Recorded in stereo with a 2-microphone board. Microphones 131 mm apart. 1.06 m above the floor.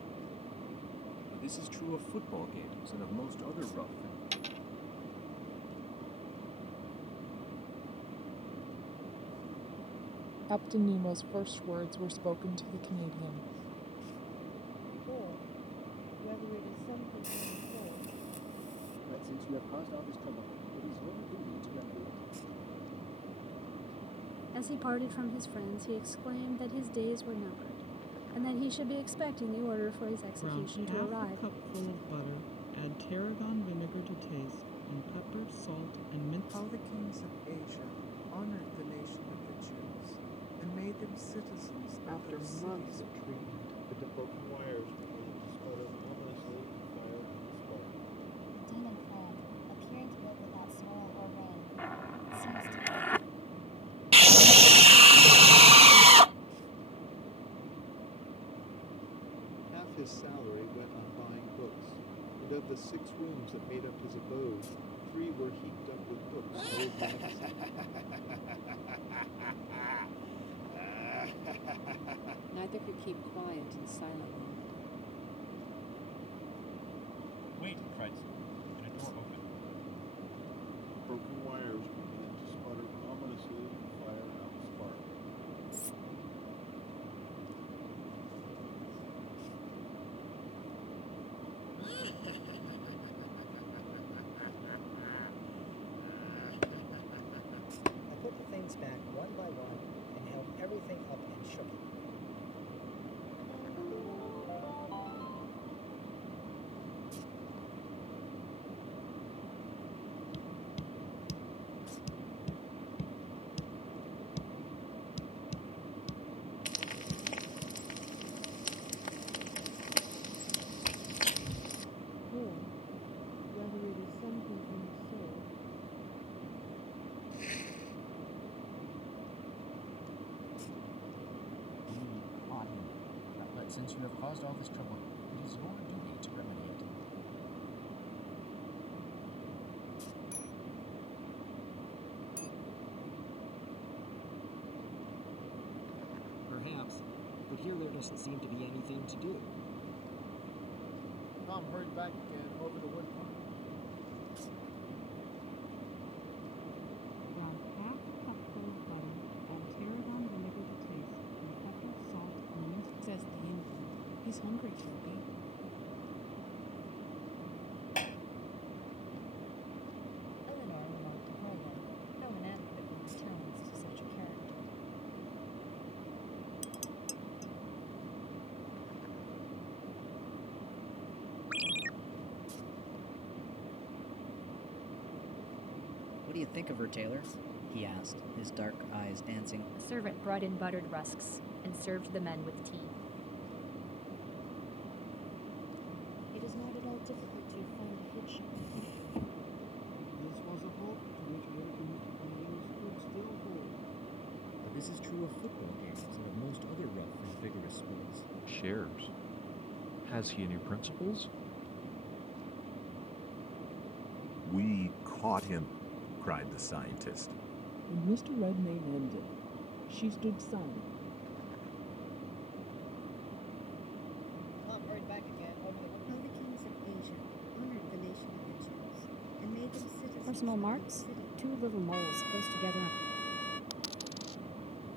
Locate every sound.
1.3 s a man speaking: 70° left (ahead or behind); by 4.2 s centre (ahead or behind)
4.3 s a dropped coin: 55° right (ahead or behind)
10.5 s a woman speaking: 35° right (ahead or behind)
15.1 s a woman speaking: 70° left (ahead or behind)
17.2 s a hiss: 80° left
19.1 s a man speaking: 50° right (ahead or behind)
24.5 s a woman speaking: 35° right (ahead or behind)
30.4 s a woman speaking: 55° left (ahead or behind)
36.5 s a woman speaking: 20° left (ahead or behind)
42.1 s a woman speaking: 10° right (ahead or behind)
44.2 s a man speaking: 70° left (ahead or behind)
48.5 s a woman speaking: 70° left (ahead or behind)
51.8 s a zipper: 15° left (ahead or behind)
54.1 s a scream: 50° right (ahead or behind)
59.7 s a man speaking: 65° left (ahead or behind)
66.5 s laughter: 50° right (ahead or behind)
72.5 s a woman speaking: 70° left (ahead or behind)
77.6 s a man speaking: 85° left
81.1 s a man speaking: 50° right (ahead or behind)
85.7 s cutlery clinking: 75° left (ahead or behind)
91.8 s laughter: 45° left (ahead or behind)
96.6 s chopping: 70° left (ahead or behind)
98.1 s a man speaking: 85° left
103.5 s a ringtone: 35° left (ahead or behind)
110.3 s tapping: 60° left (ahead or behind)
116.7 s frying: 80° left
120.8 s footsteps: 65° left (ahead or behind)
122.3 s a woman speaking: 25° left (ahead or behind)
127.3 s a whoosh: 80° left
131.8 s a man speaking: 45° left (ahead or behind)
133.6 s a man speaking: 45° left (ahead or behind)
140.3 s a bicycle bell: 50° left (ahead or behind)
142.4 s a bell: 75° left (ahead or behind)
146.5 s a man speaking: 50° left (ahead or behind)
151.5 s a man speaking: 35° left (ahead or behind)
157.3 s a woman speaking: 65° left (ahead or behind)
163.0 s a woman speaking: 65° left (ahead or behind)
168.0 s a clap: 85° left
170.5 s a woman speaking: 75° left (ahead or behind)
176.6 s dishes clattering: 65° left (ahead or behind)
181.5 s a ringtone: 10° right (ahead or behind)
186.3 s a man speaking: 85° right
189.8 s a woman speaking: 15° right (ahead or behind)
196.3 s a woman speaking: 55° left (ahead or behind)
198.6 s a drawer: 55° left (ahead or behind)
200.2 s a man speaking: 70° left (ahead or behind)
204.7 s a man speaking: 80° left
208.5 s a man speaking: 10° left (ahead or behind)
214.4 s a man speaking: 20° left (ahead or behind)
217.9 s a woman speaking: 70° right (ahead or behind)
224.7 s a man speaking: 70° left (ahead or behind)
226.1 s a woman speaking: 90° left
230.3 s a woman speaking: 60° right (ahead or behind)
231.9 s a trumpet: 15° left (ahead or behind)
233.7 s a dropped coin: 45° left (ahead or behind)